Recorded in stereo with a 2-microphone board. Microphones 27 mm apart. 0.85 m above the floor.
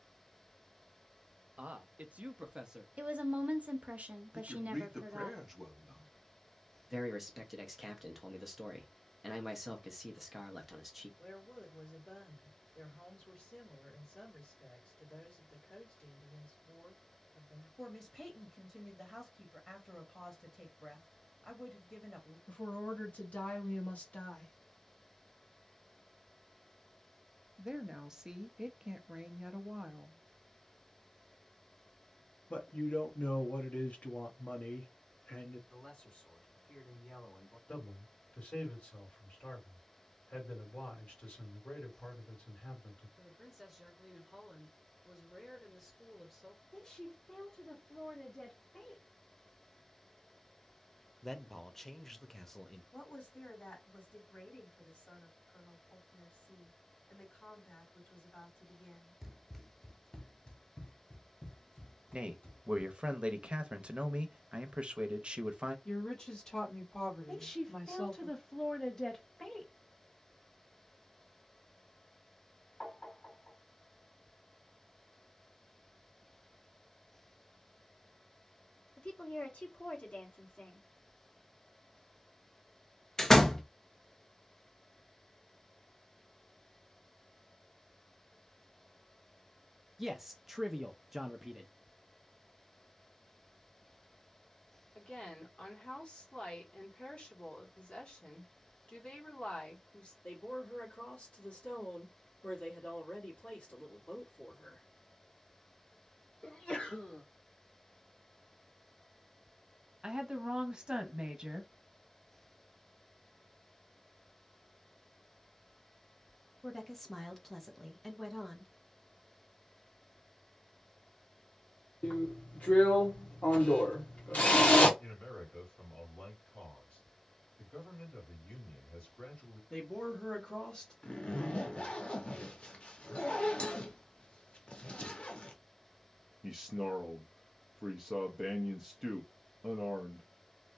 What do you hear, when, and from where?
1.6 s a man speaking: 60° right (ahead or behind), 0.7 m; by 2.9 s 20° right (ahead or behind), 0.7 m
3.0 s a woman speaking: 60° right (ahead or behind), 0.7 m
4.3 s a man speaking: centre (ahead or behind), 1.1 m
6.9 s a man speaking: 5° right (ahead or behind), 0.8 m
11.2 s a woman speaking: 55° left (ahead or behind), 1.7 m
17.8 s a woman speaking: 20° left (ahead or behind), 0.9 m
22.5 s a woman speaking: 65° left (ahead or behind), 1.2 m
27.6 s a woman speaking: 20° right (ahead or behind), 0.6 m
32.5 s a man speaking: 65° left (ahead or behind), 1.0 m
35.7 s a man speaking: 65° left (ahead or behind), 2 m
37.7 s a man speaking: 80° left, 2.5 m
43.2 s a woman speaking: centre (ahead or behind), 1.8 m
46.7 s a woman speaking: 25° left (ahead or behind), 1.0 m
51.2 s a man speaking: 15° left (ahead or behind), 0.7 m
52.9 s a woman speaking: 75° left (ahead or behind), 2.5 m
59.2 s running footsteps: 10° right (ahead or behind), 0.8 m; by 63.1 s 65° left (ahead or behind), 2.5 m
62.1 s a man speaking: 40° right (ahead or behind), 0.6 m
65.8 s a woman speaking: 45° left (ahead or behind), 1.6 m
67.3 s a woman speaking: 20° left (ahead or behind), 1.1 m
72.8 s tapping: 45° left (ahead or behind), 1.8 m
79.0 s a woman speaking: 65° left (ahead or behind), 1.3 m
83.2 s a door slam: 20° left (ahead or behind), 0.6 m
90.0 s a man speaking: 5° right (ahead or behind), 0.5 m
95.0 s a woman speaking: 45° left (ahead or behind), 1.5 m
100.2 s a woman speaking: 65° left (ahead or behind), 2 m
106.4 s a sneeze: 70° left (ahead or behind), 2 m
110.0 s a woman speaking: 30° right (ahead or behind), 0.9 m
116.6 s a woman speaking: 10° left (ahead or behind), 0.8 m
122.0 s a drill: 85° left, 1.3 m
125.0 s a man speaking: 70° left (ahead or behind), 2.5 m
129.7 s a woman speaking: 30° left (ahead or behind), 1.4 m
131.0 s a zipper: 45° left (ahead or behind), 0.7 m
136.4 s a man speaking: 5° right (ahead or behind), 0.7 m